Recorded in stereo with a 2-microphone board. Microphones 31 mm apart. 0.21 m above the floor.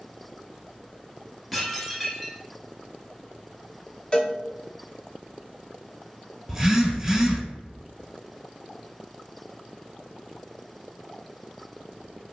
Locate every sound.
1.5 s dishes clattering: centre (ahead or behind), 0.7 m
4.1 s a cowbell: 30° left (ahead or behind), 0.8 m
6.5 s a phone buzzing: 10° right (ahead or behind), 1.0 m